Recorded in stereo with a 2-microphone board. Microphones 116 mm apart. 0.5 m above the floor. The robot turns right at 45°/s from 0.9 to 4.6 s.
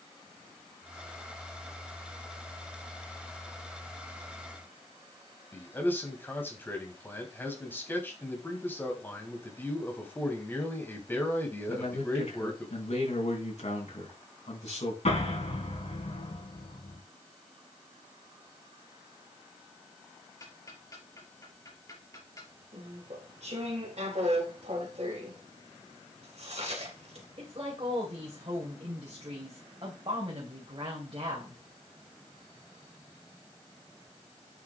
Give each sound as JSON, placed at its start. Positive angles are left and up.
{"t": 5.5, "sound": "a man speaking", "side_deg": 15, "distance_m": 3.0}
{"t": 11.7, "sound": "a man speaking", "side_deg": 70, "distance_m": 4.0}
{"t": 15.1, "sound": "an explosion", "side_deg": 75, "distance_m": 3.5}
{"t": 20.4, "sound": "ticking", "side_deg": 30, "distance_m": 4.5}
{"t": 22.7, "sound": "chewing", "side_deg": -65, "distance_m": 2.5}
{"t": 27.4, "sound": "a woman speaking", "side_deg": -45, "distance_m": 2.5}